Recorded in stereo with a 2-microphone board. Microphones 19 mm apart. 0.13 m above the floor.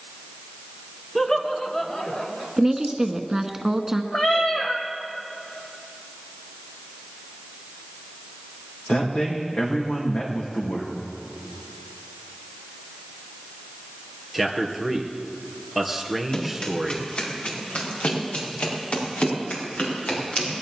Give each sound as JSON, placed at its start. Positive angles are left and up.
{"t": 1.1, "sound": "laughter", "side_deg": 20, "distance_m": 1.2}
{"t": 2.6, "sound": "a woman speaking", "side_deg": -25, "distance_m": 1.2}
{"t": 4.1, "sound": "a cat meowing", "side_deg": 65, "distance_m": 1.7}
{"t": 8.9, "sound": "a man speaking", "side_deg": 75, "distance_m": 4.5}
{"t": 14.3, "sound": "a man speaking", "side_deg": -5, "distance_m": 2.5}
{"t": 16.3, "sound": "running footsteps", "side_deg": 50, "distance_m": 4.5}